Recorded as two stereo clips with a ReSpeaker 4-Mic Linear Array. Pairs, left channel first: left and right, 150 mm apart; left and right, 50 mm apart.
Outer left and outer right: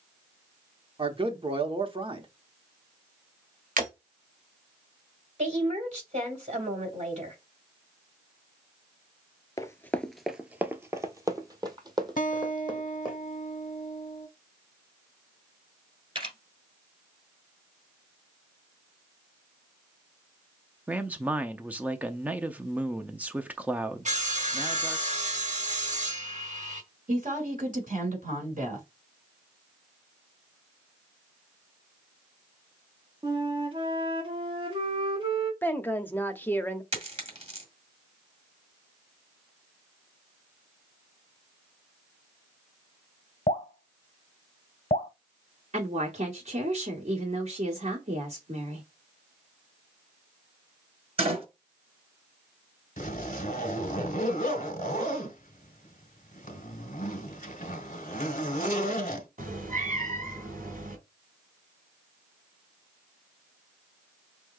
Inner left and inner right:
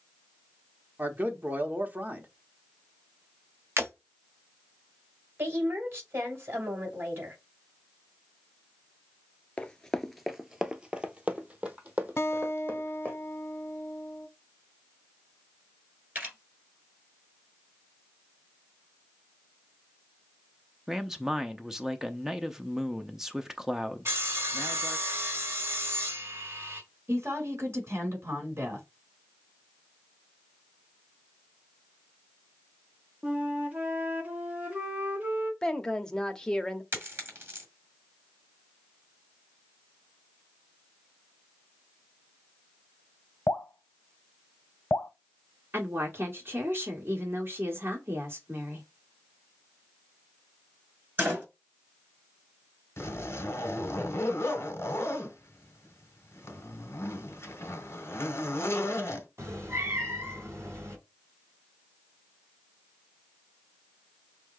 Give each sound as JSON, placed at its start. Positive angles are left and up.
{"t": 1.0, "sound": "a man speaking", "side_deg": -35, "distance_m": 1.0}
{"t": 3.8, "sound": "breaking glass", "side_deg": -65, "distance_m": 1.8}
{"t": 5.4, "sound": "a woman speaking", "side_deg": -50, "distance_m": 3.0}
{"t": 9.6, "sound": "running footsteps", "side_deg": 20, "distance_m": 0.5}
{"t": 12.2, "sound": "a guitar", "side_deg": 60, "distance_m": 0.7}
{"t": 16.1, "sound": "a camera shutter", "side_deg": -35, "distance_m": 1.8}
{"t": 20.9, "sound": "a man speaking", "side_deg": -10, "distance_m": 0.6}
{"t": 24.1, "sound": "sawing", "side_deg": -50, "distance_m": 1.0}
{"t": 27.1, "sound": "a woman speaking", "side_deg": -60, "distance_m": 2.5}
{"t": 33.2, "sound": "a flute", "side_deg": -35, "distance_m": 1.2}
{"t": 35.6, "sound": "a woman speaking", "side_deg": 15, "distance_m": 0.7}
{"t": 36.9, "sound": "a dropped coin", "side_deg": -45, "distance_m": 1.7}
{"t": 43.5, "sound": "dripping", "side_deg": 55, "distance_m": 1.4}
{"t": 45.7, "sound": "a woman speaking", "side_deg": -45, "distance_m": 1.8}
{"t": 51.2, "sound": "a door slam", "side_deg": -40, "distance_m": 4.5}
{"t": 53.0, "sound": "a zipper", "side_deg": 60, "distance_m": 1.4}
{"t": 59.4, "sound": "a cat meowing", "side_deg": -60, "distance_m": 2.5}